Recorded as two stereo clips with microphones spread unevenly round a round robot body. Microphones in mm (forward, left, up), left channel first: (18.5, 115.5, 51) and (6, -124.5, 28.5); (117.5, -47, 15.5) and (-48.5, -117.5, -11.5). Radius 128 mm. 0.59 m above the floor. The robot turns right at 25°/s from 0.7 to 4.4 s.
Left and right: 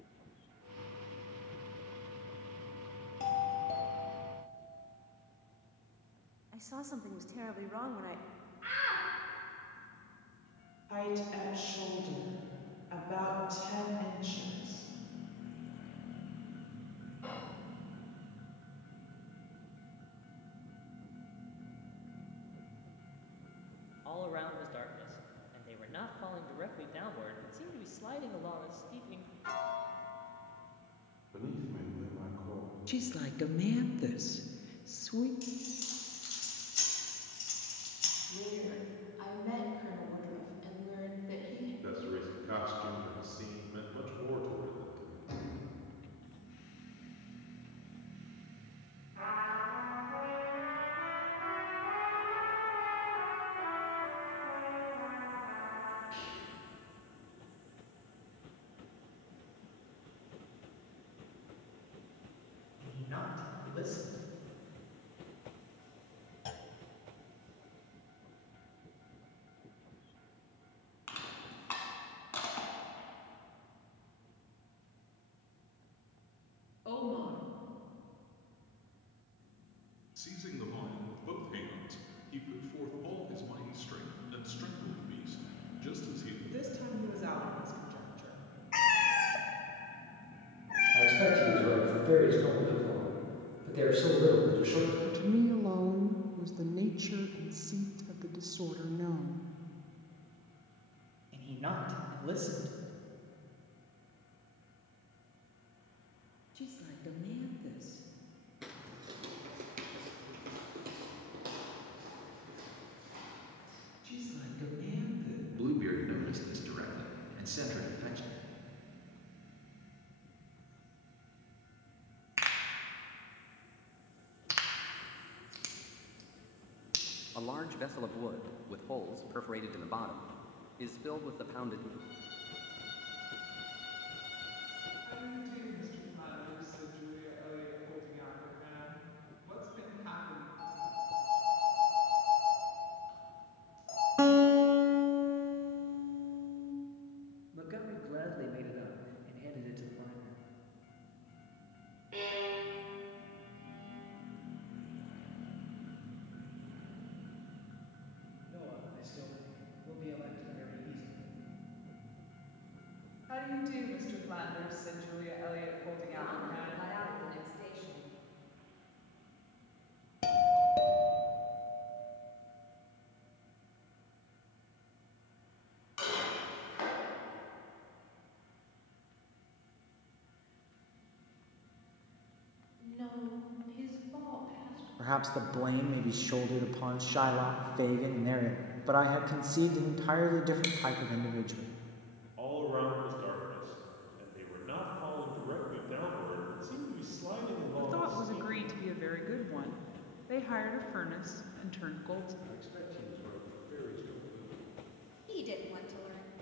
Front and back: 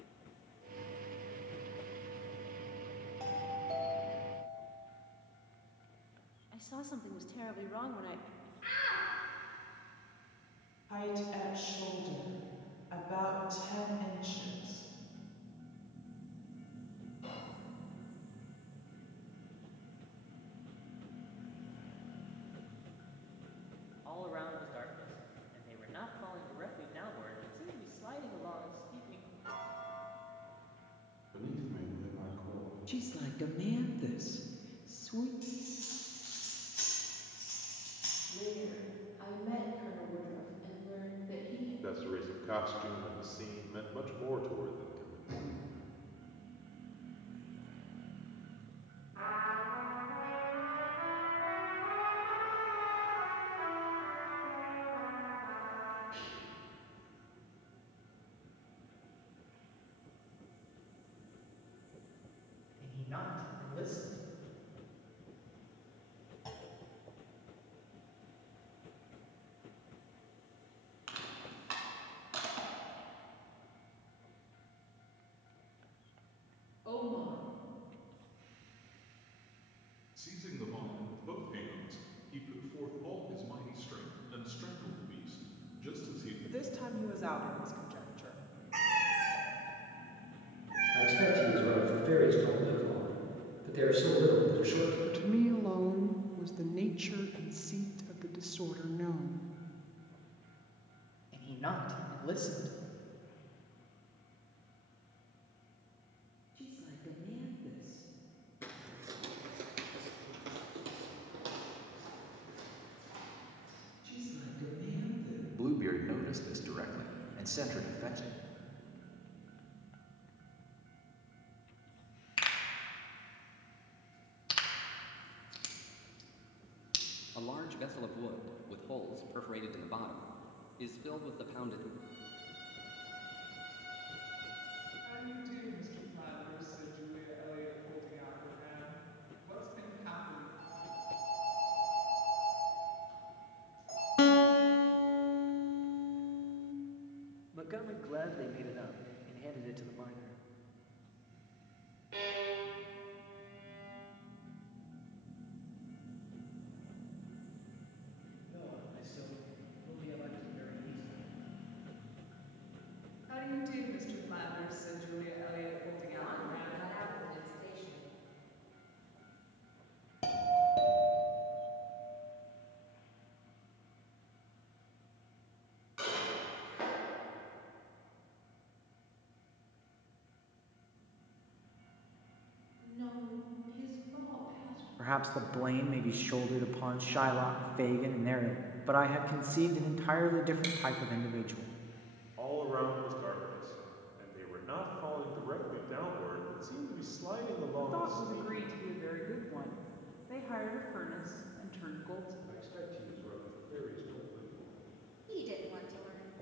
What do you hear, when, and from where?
3.2 s a doorbell: 120° left, 1.9 m; by 4.7 s 150° left, 1.9 m
6.5 s a woman speaking: 35° right, 0.6 m
8.6 s a shout: 15° right, 2 m
10.9 s a woman speaking: 35° left, 2 m
17.2 s whispering: straight ahead, 0.6 m
24.1 s a man speaking: 115° left, 0.7 m
29.4 s a piano: 140° left, 0.6 m
31.3 s a man speaking: 170° right, 2.5 m
32.9 s a woman speaking: 75° left, 0.7 m
35.4 s keys jangling: 105° left, 2.5 m
38.3 s a woman speaking: 95° left, 2 m
41.8 s a man speaking: 75° right, 1.5 m
45.3 s knocking: 155° left, 2.5 m
49.1 s a trumpet: 150° right, 2.5 m
56.1 s whispering: 125° left, 2.5 m
62.8 s a man speaking: 115° left, 3 m
66.5 s a clunk: 85° left, 0.5 m
71.1 s crushing: 165° left, 1.3 m
76.8 s a woman speaking: 60° left, 1.7 m
80.2 s a man speaking: 120° left, 1.6 m
86.4 s a woman speaking: 85° right, 1.3 m
88.7 s a cat meowing: 145° left, 0.6 m
90.9 s a man speaking: 160° right, 3 m
95.0 s a woman speaking: 100° right, 0.5 m
101.3 s a man speaking: 40° right, 1.3 m
106.5 s a woman speaking: 110° left, 0.9 m
108.6 s footsteps: 10° left, 0.5 m; by 113.8 s 150° right, 3 m
114.0 s a woman speaking: 175° left, 4 m
115.5 s a man speaking: 90° right, 1.4 m
122.4 s a pop: 30° right, 1.1 m
127.3 s a man speaking: 10° left, 0.6 m
132.0 s a violin: 105° left, 2 m
135.1 s a woman speaking: 130° right, 3.5 m
140.6 s a phone ringing: 135° left, 3 m
144.2 s a guitar: 15° right, 0.6 m
147.5 s a man speaking: 80° right, 1.1 m
152.1 s a violin: 145° right, 1.6 m
158.5 s a man speaking: 5° right, 2.5 m
163.3 s a woman speaking: 5° left, 2.5 m
166.1 s a woman speaking: 60° left, 1.8 m
170.2 s a doorbell: 70° left, 1.2 m
176.0 s dishes clattering: 115° left, 3.5 m
182.8 s a woman speaking: 175° left, 3 m
185.0 s a man speaking: 120° right, 0.6 m
190.6 s chewing: 150° left, 1.1 m
192.4 s a man speaking: 115° right, 1.4 m
197.8 s a woman speaking: 105° left, 0.7 m
202.5 s a man speaking: 130° left, 2.0 m
205.3 s a woman speaking: 145° left, 1.0 m